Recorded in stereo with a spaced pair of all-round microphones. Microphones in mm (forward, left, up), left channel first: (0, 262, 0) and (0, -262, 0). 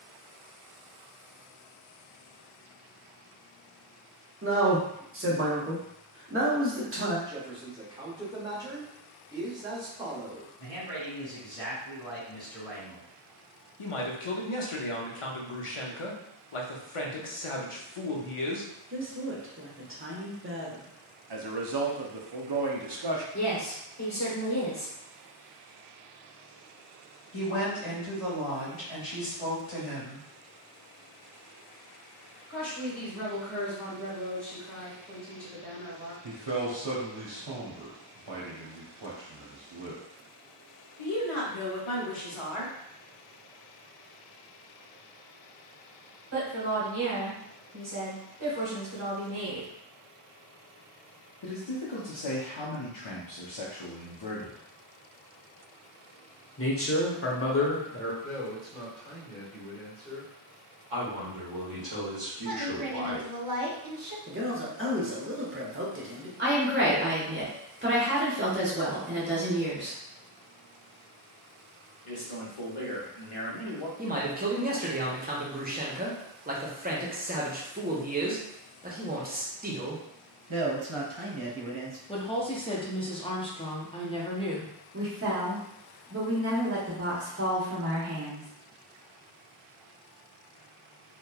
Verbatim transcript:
Now, said my uncle, now is the time. Jefferson's account of the matter is as follows. The handwriting is exactly like Mister Langley. He might have killed him yesterday on account of Grushenka, like the frantic, savage fool he is. This looked like a tiny bell. As a result of the foregoing discussion... Yes, he certainly is. He went into the lodge, and she spoke to him. Crush we these rebel curs, von Rebelo, she cried, pointing to the banner of our... He fell suddenly somber, biting a reflection on his lip. Do you not know what my wishes are? But for Laudonnière, he said, their fortunes could all be made. It is difficult to say how many tramps are sexually inverted. Nature, our mother, and our... No, it's not time yet, he would answer. I wonder, will he tell his future wife? The girls are always a little provoked at him. I am great, I admit, but I haven't felt as well in a dozen years. It's still in full vigor. He might have killed him yesterday on account of Grushenka, like the frantic, savage fool he is, but he won't steal. No, it's not time yet, he would answer. What Halsey said to Missus Armstrong, I never knew. We fell, but we never let the box fall from our hands.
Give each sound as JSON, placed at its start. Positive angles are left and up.
{"t": 4.4, "sound": "a man speaking", "side_deg": -25, "distance_m": 0.8}
{"t": 7.3, "sound": "a man speaking", "side_deg": -10, "distance_m": 1.0}
{"t": 10.6, "sound": "a man speaking", "side_deg": -5, "distance_m": 1.5}
{"t": 13.8, "sound": "a man speaking", "side_deg": 70, "distance_m": 0.6}
{"t": 18.9, "sound": "a woman speaking", "side_deg": -25, "distance_m": 0.7}
{"t": 21.3, "sound": "a man speaking", "side_deg": -50, "distance_m": 0.6}
{"t": 23.3, "sound": "a woman speaking", "side_deg": 30, "distance_m": 0.9}
{"t": 27.3, "sound": "a woman speaking", "side_deg": 75, "distance_m": 1.2}
{"t": 32.5, "sound": "a woman speaking", "side_deg": 0, "distance_m": 1.5}
{"t": 36.2, "sound": "a man speaking", "side_deg": -55, "distance_m": 0.7}
{"t": 41.0, "sound": "a woman speaking", "side_deg": 70, "distance_m": 0.9}
{"t": 46.3, "sound": "a woman speaking", "side_deg": -60, "distance_m": 1.4}
{"t": 51.4, "sound": "a man speaking", "side_deg": 60, "distance_m": 0.6}
{"t": 56.6, "sound": "a man speaking", "side_deg": 25, "distance_m": 0.8}
{"t": 58.2, "sound": "a man speaking", "side_deg": 10, "distance_m": 1.5}
{"t": 60.9, "sound": "a man speaking", "side_deg": -55, "distance_m": 0.9}
{"t": 62.5, "sound": "a woman speaking", "side_deg": -40, "distance_m": 0.6}
{"t": 64.3, "sound": "a man speaking", "side_deg": -25, "distance_m": 0.7}
{"t": 66.4, "sound": "a woman speaking", "side_deg": -20, "distance_m": 1.0}
{"t": 72.0, "sound": "a man speaking", "side_deg": 70, "distance_m": 0.8}
{"t": 74.0, "sound": "a man speaking", "side_deg": -20, "distance_m": 0.6}
{"t": 80.5, "sound": "a man speaking", "side_deg": -65, "distance_m": 0.8}
{"t": 82.1, "sound": "a woman speaking", "side_deg": 10, "distance_m": 0.6}
{"t": 84.9, "sound": "a woman speaking", "side_deg": -25, "distance_m": 1.1}